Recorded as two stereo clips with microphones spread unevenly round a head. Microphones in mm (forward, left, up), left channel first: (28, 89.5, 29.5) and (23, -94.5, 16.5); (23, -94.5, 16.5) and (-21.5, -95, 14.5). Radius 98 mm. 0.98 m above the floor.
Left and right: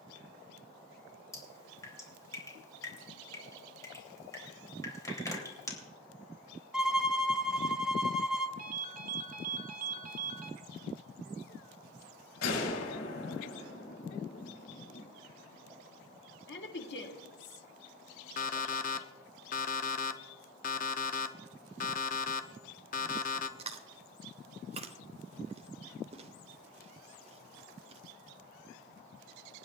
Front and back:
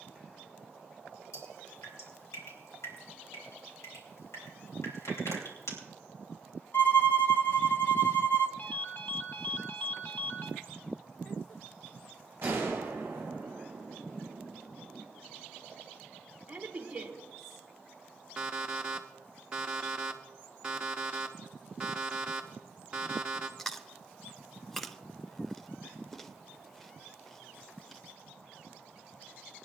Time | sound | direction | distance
1.3 | dripping | 15° left | 3.5 m
6.7 | a violin | 10° right | 0.8 m
8.6 | a ringtone | 45° right | 1.3 m
12.4 | a gunshot | 110° left | 3.5 m
16.5 | a woman speaking | 105° left | 1.4 m
18.4 | an alarm clock | 105° left | 0.6 m
23.6 | chewing | 70° right | 0.7 m